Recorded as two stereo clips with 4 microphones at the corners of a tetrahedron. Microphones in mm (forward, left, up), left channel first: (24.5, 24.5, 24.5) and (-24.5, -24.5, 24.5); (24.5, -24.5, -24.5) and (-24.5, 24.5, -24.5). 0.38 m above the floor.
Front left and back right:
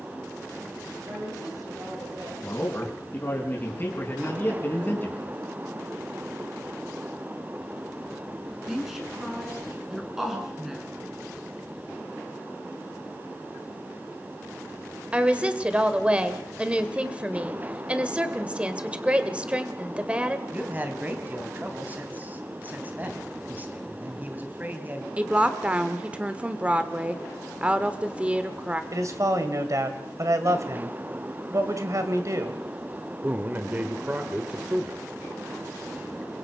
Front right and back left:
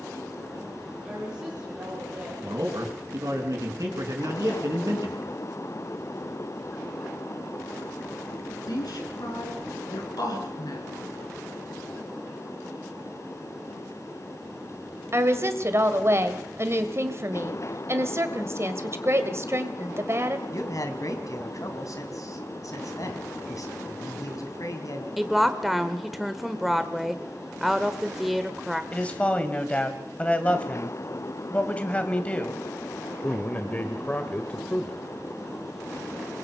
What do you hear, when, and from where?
1.1 s a woman speaking: 150° right, 9.5 m
2.4 s a man speaking: 105° left, 5 m
8.7 s a woman speaking: 50° right, 5.5 m
15.1 s a woman speaking: 160° left, 1.8 m
20.5 s a man speaking: 70° right, 2.5 m
25.2 s a woman speaking: 145° right, 1.1 m
28.9 s a man speaking: 115° right, 2.5 m
33.2 s a man speaking: 90° right, 1.4 m